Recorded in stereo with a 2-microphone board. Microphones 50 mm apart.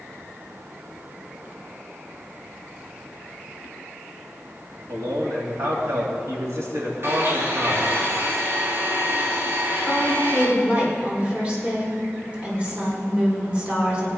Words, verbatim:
Alone and without help, he resisted a powerful tide. Earth faded light on the first day, and the sun, moon, and stars had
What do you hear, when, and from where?
4.9 s a man speaking: 70° right (ahead or behind), 3 m
7.0 s a blender: 55° right (ahead or behind), 2.5 m
9.8 s a woman speaking: 25° right (ahead or behind), 4.5 m